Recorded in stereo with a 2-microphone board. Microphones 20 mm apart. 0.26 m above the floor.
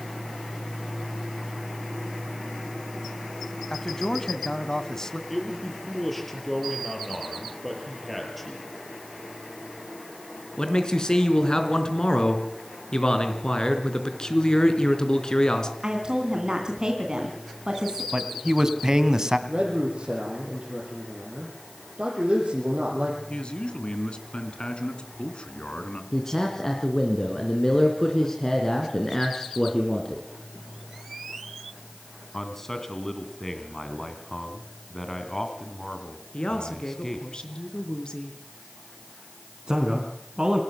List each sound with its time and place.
3.7 s a man speaking: 30° left (ahead or behind), 1.8 m
5.3 s a man speaking: 5° left (ahead or behind), 5 m
10.6 s a man speaking: 40° left (ahead or behind), 4 m
15.8 s a woman speaking: 45° right (ahead or behind), 3 m
18.1 s a man speaking: 40° right (ahead or behind), 1.9 m
19.5 s a man speaking: 70° right (ahead or behind), 7.5 m
23.3 s a man speaking: 65° left (ahead or behind), 3.5 m
26.1 s a man speaking: 25° left (ahead or behind), 3.5 m
32.3 s a man speaking: 20° left (ahead or behind), 2.5 m
36.3 s a woman speaking: 55° left (ahead or behind), 4 m
39.7 s a man speaking: 50° right (ahead or behind), 3.5 m